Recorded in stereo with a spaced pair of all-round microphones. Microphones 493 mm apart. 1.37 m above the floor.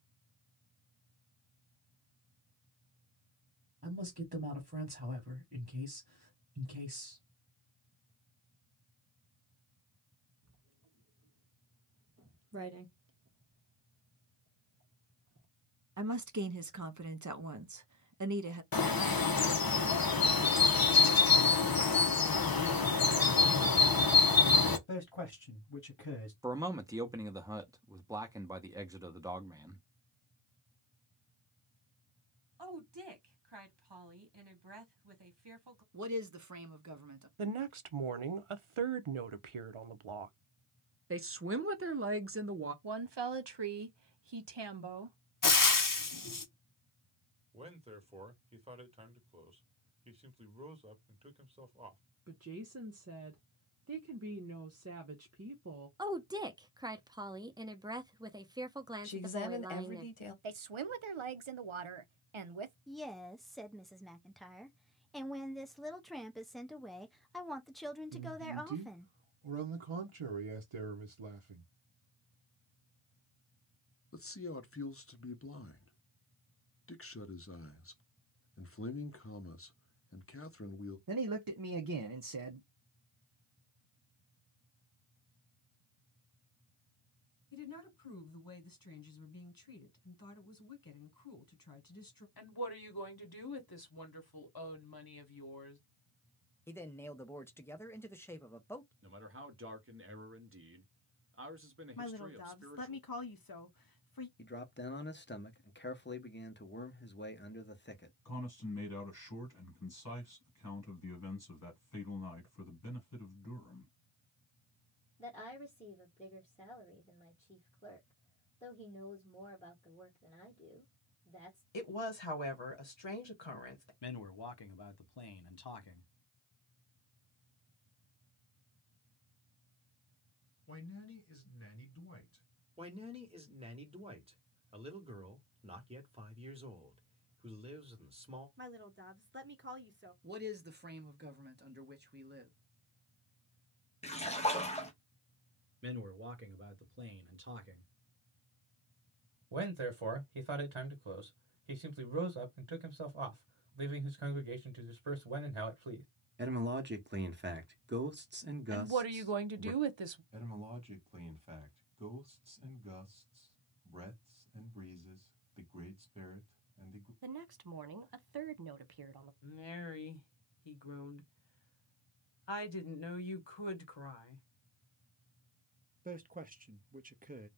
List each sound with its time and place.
3.8 s a woman speaking: 20° right (ahead or behind), 1.3 m
10.4 s writing: 30° right (ahead or behind), 0.7 m
16.0 s a woman speaking: 40° right (ahead or behind), 0.5 m
18.7 s a bird: 45° left (ahead or behind), 0.6 m
24.9 s a man speaking: 60° left (ahead or behind), 0.9 m
26.4 s a man speaking: 5° right (ahead or behind), 0.6 m
32.6 s a woman speaking: 55° right (ahead or behind), 1.1 m
35.9 s a man speaking: 35° right (ahead or behind), 0.6 m
37.4 s a woman speaking: 75° right (ahead or behind), 0.6 m
41.1 s a woman speaking: 30° right (ahead or behind), 0.5 m
42.8 s a woman speaking: 55° right (ahead or behind), 0.6 m
45.4 s frying: 40° left (ahead or behind), 0.6 m
47.5 s a man speaking: 10° right (ahead or behind), 0.9 m
52.3 s a woman speaking: 30° right (ahead or behind), 0.6 m
56.0 s a woman speaking: 10° right (ahead or behind), 0.6 m
59.0 s a woman speaking: 75° left (ahead or behind), 0.8 m
60.4 s a woman speaking: 75° right (ahead or behind), 0.6 m
62.9 s a woman speaking: centre (ahead or behind), 0.6 m
68.1 s a man speaking: 75° right (ahead or behind), 0.6 m
74.1 s a man speaking: 30° left (ahead or behind), 0.6 m
81.1 s a man speaking: 45° right (ahead or behind), 0.5 m
87.5 s a woman speaking: 45° left (ahead or behind), 1.3 m
92.4 s a woman speaking: 50° left (ahead or behind), 0.9 m
96.7 s a man speaking: 5° left (ahead or behind), 0.5 m
99.0 s a man speaking: 25° right (ahead or behind), 0.8 m
102.0 s a woman speaking: 45° left (ahead or behind), 0.6 m
104.4 s a man speaking: 25° left (ahead or behind), 0.6 m
108.2 s a man speaking: 30° left (ahead or behind), 1.5 m
115.2 s a woman speaking: 15° left (ahead or behind), 1.0 m
121.7 s a woman speaking: 60° left (ahead or behind), 0.8 m
124.0 s a man speaking: 55° left (ahead or behind), 0.6 m
130.7 s a man speaking: 25° left (ahead or behind), 1.4 m
132.8 s a man speaking: 10° right (ahead or behind), 1.0 m
138.6 s a woman speaking: 25° right (ahead or behind), 0.8 m
140.2 s a man speaking: 20° right (ahead or behind), 0.8 m
144.0 s a splash: 15° left (ahead or behind), 0.6 m
145.8 s a man speaking: 25° right (ahead or behind), 0.9 m
149.5 s a man speaking: 65° right (ahead or behind), 0.8 m
156.4 s a man speaking: 20° right (ahead or behind), 0.7 m
158.7 s a woman speaking: 65° right (ahead or behind), 0.5 m
160.3 s a man speaking: 10° right (ahead or behind), 1.2 m
167.2 s a woman speaking: 50° right (ahead or behind), 0.5 m
169.4 s a woman speaking: 60° left (ahead or behind), 0.8 m
176.1 s a man speaking: 20° right (ahead or behind), 0.5 m